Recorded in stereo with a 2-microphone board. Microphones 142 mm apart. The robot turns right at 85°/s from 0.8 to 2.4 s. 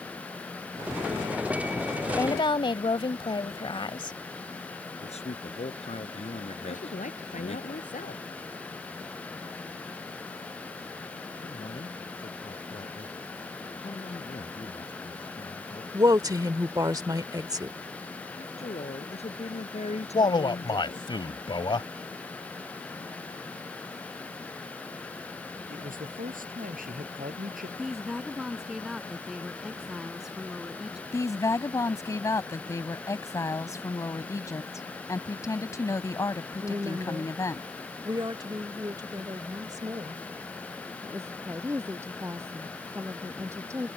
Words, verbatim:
Annabelle made roving play with her eyes. I'll sweep the whole pile of you in the bed. I'd like to find out myself. Woe to him who bars my exit. Swallow up my food, Boa. It was the first time she had called me chicken. These vagabonds gave out that they were exiles from Lower Egypt. These vagabonds gave out that they were exiles from Lower Egypt and pretended to know the art of predicting Remember, coming event. We are to be here together once more. It was quite easy to fasten some of the entertainment.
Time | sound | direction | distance
2.1 | a woman speaking | 20° left (ahead or behind) | ?
5.0 | a man speaking | 50° left (ahead or behind) | ?
6.7 | a woman speaking | 65° left (ahead or behind) | ?
11.4 | a man speaking | 35° left (ahead or behind) | ?
15.9 | a woman speaking | 25° right (ahead or behind) | ?
18.4 | a woman speaking | 50° left (ahead or behind) | ?
20.1 | a man speaking | 35° left (ahead or behind) | ?
25.7 | a man speaking | 75° right (ahead or behind) | ?
27.8 | a woman speaking | 5° right (ahead or behind) | ?
31.1 | a woman speaking | 20° left (ahead or behind) | ?
36.6 | a woman speaking | 30° right (ahead or behind) | ?
41.0 | a woman speaking | 20° right (ahead or behind) | ?